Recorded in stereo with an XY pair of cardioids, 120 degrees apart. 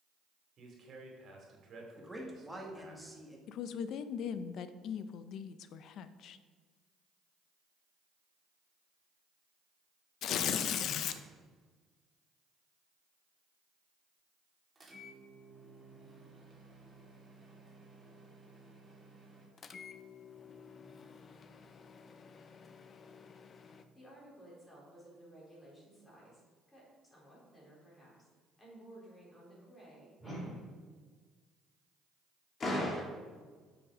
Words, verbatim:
The great Y M C A. It was within them that evil deeds were hatched. The article itself was of the regulation size, cut somewhat thinner perhaps, and bordering on the gray.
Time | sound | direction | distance
0.6 | a man speaking | 45° right | 2.5 m
2.0 | a man speaking | straight ahead | 2.0 m
3.5 | a woman speaking | 65° left | 0.6 m
10.2 | tearing paper | 65° left | 0.6 m
14.8 | a microwave | 15° right | 2.5 m
19.6 | a microwave | 40° left | 0.5 m
23.9 | a woman speaking | 25° left | 4 m
30.2 | a whoosh | 15° left | 4 m
32.6 | a door slam | 40° left | 2.0 m